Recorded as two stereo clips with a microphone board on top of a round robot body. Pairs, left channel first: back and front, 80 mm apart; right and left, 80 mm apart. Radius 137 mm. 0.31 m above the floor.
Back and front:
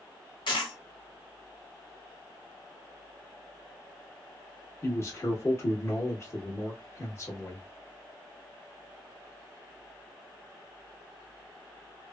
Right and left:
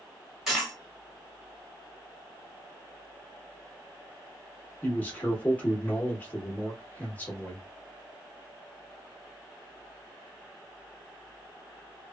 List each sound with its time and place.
0.5 s a dropped coin: 175° left, 1.4 m
4.8 s a man speaking: 150° right, 1.0 m